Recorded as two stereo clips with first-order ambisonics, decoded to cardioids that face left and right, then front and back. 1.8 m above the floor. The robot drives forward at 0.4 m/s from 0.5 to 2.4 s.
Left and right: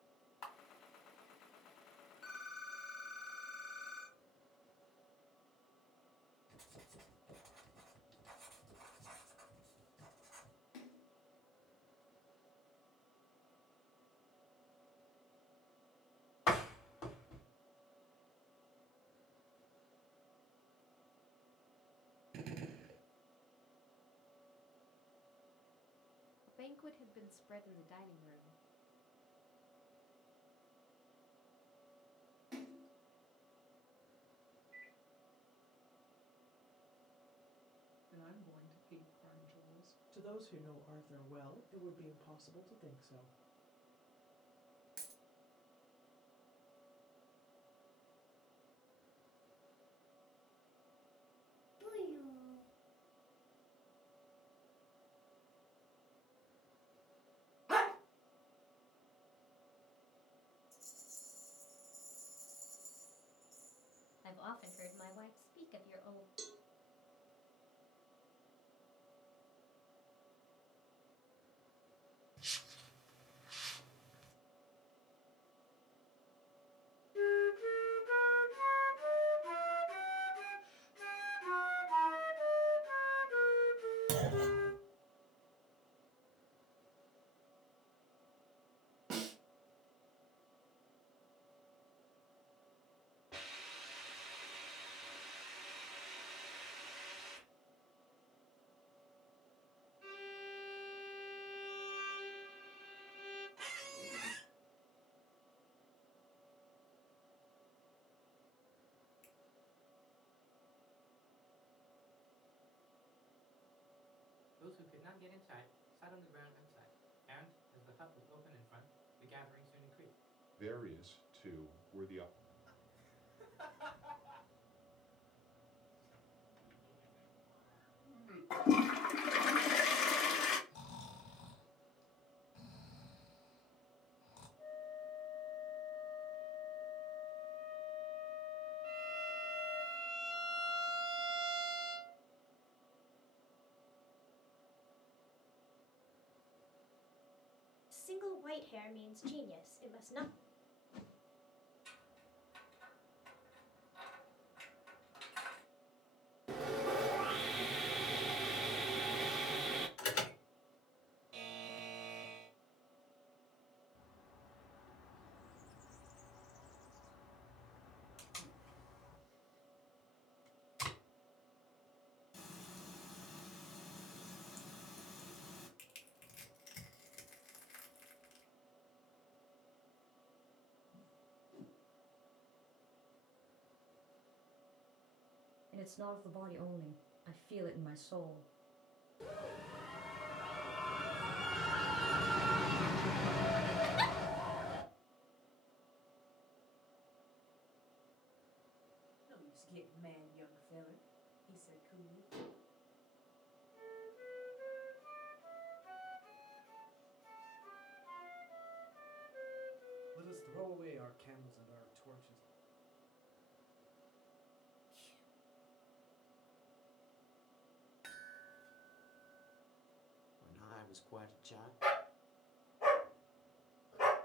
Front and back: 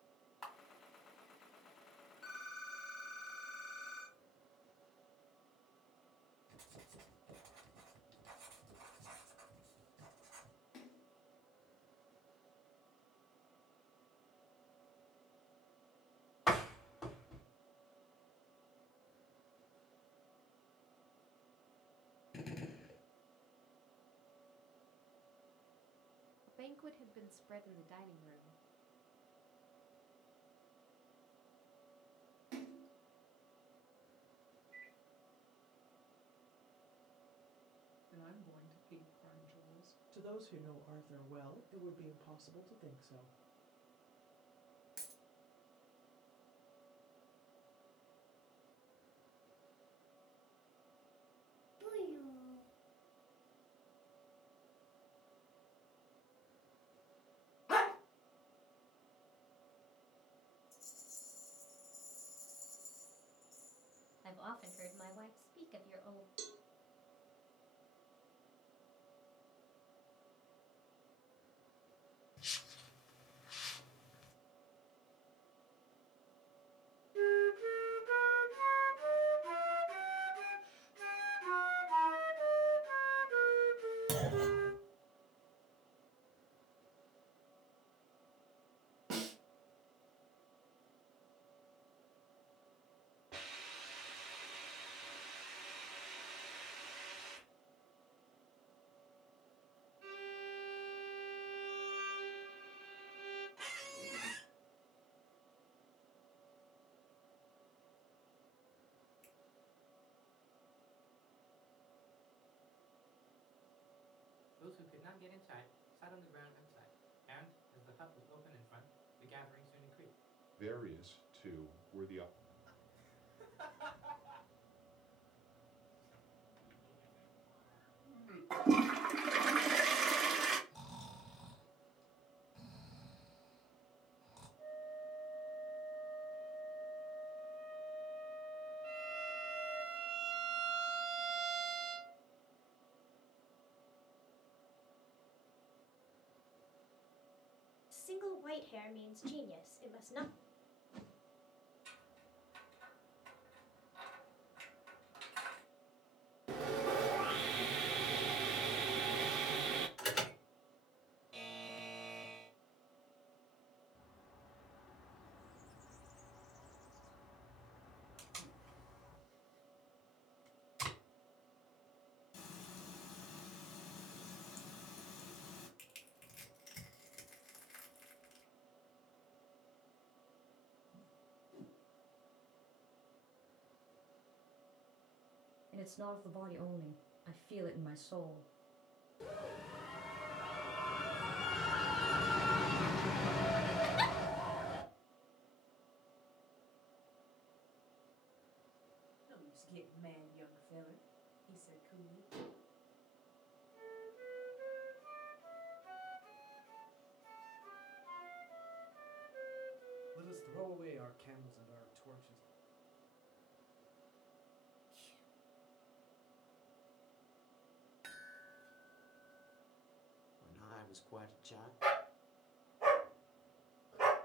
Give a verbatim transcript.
A banquet had been spread in the dining room. And I'm going to feed Crown Jewels. To those who know Arthur well, it would be impossible to think so. I've often heard my wife speak of your old... Those who could not get inside sat on the ground outside, and, as the hut was open in front, the gathering soon increased. Various, too, were the up. Single white hair means genius. It must not... And it's not of the body only. I feel it in my soul. No use getting mad, young fella, he said coolly. Let us throw away our candles and our torches. I was quite a child.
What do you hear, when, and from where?
0.4 s a camera shutter: 70° left, 2 m
2.2 s a phone ringing: 70° left, 1.2 m; by 4.2 s 75° left, 1.2 m
6.5 s writing: straight behind, 2 m
10.7 s a splash: 60° left, 0.9 m
16.5 s a door slam: 80° left, 1.7 m
22.3 s a gunshot: 65° right, 0.5 m
26.5 s a woman speaking: 140° left, 0.6 m
32.5 s a splash: straight behind, 1.3 m
34.7 s a microwave: 155° right, 1.1 m
38.1 s a woman speaking: 170° right, 1.9 m
40.1 s a woman speaking: straight behind, 0.7 m
45.0 s a dropped coin: 130° right, 1.2 m
51.8 s a child speaking: 150° left, 1.1 m
57.7 s a dog barking: straight ahead, 1.2 m
60.7 s a rattle: 20° left, 1.4 m
64.2 s a woman speaking: 100° left, 1.0 m
66.4 s a cowbell: 170° right, 0.5 m
72.4 s a whoosh: 15° right, 0.5 m
77.2 s a flute: 160° left, 1.0 m
84.1 s a clunk: 115° right, 0.6 m
89.1 s a snare drum: 145° right, 1.3 m
93.3 s a hiss: straight behind, 2 m
100.0 s a violin: 165° right, 2 m
103.6 s a squeak: 135° right, 0.7 m
109.2 s a finger snap: 80° left, 1.5 m
114.6 s a man speaking: 175° right, 2.0 m
120.6 s a man speaking: 145° right, 0.9 m
122.3 s laughter: 175° left, 2.0 m
128.5 s a toilet flushing: 125° left, 0.5 m
130.7 s snoring: 90° left, 2.0 m
134.6 s a flute: 175° right, 1.2 m
138.8 s a violin: 175° right, 2.5 m
147.9 s a woman speaking: 40° left, 0.8 m
149.2 s a whoosh: 120° left, 0.6 m
151.8 s scissors: 170° left, 2 m
156.5 s sawing: 170° right, 0.6 m
160.0 s an alarm: 90° left, 1.5 m
161.3 s a buzzer: 115° right, 0.5 m
163.9 s a bird: 55° left, 0.6 m
168.2 s tape being pulled: 155° left, 2 m
172.3 s frying: 30° left, 1.2 m
175.8 s crushing: 70° left, 1.4 m
180.9 s a whoosh: 85° left, 2.0 m
185.7 s a woman speaking: 130° right, 0.7 m
189.2 s a scream: 45° left, 0.7 m
193.8 s a giggle: 45° left, 0.5 m
199.3 s a woman speaking: 175° left, 2 m
202.3 s dishes clattering: 165° left, 1.3 m
203.7 s a flute: 160° left, 2 m
210.2 s a man speaking: 145° right, 1.1 m
214.9 s whispering: 160° left, 0.6 m
218.0 s a chime: 170° left, 0.8 m
220.4 s a woman speaking: 60° left, 0.6 m
221.8 s a dog barking: 140° left, 1.8 m